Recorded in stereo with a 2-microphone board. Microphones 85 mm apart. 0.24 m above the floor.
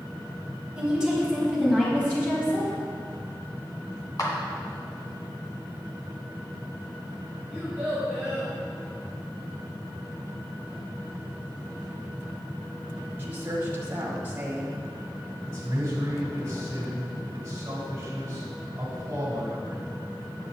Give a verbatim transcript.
Can you take us in for the night, Mister Joseph? You go now. She searched us out, saying, "Its misery, its sin, its selfishness, appalling.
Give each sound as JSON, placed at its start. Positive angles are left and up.
{"t": 0.8, "sound": "a woman speaking", "side_deg": -5, "distance_m": 1.6}
{"t": 4.2, "sound": "a clap", "side_deg": 45, "distance_m": 1.5}
{"t": 7.5, "sound": "a child speaking", "side_deg": 10, "distance_m": 1.9}
{"t": 13.2, "sound": "a woman speaking", "side_deg": -25, "distance_m": 1.3}
{"t": 15.4, "sound": "a man speaking", "side_deg": -35, "distance_m": 1.9}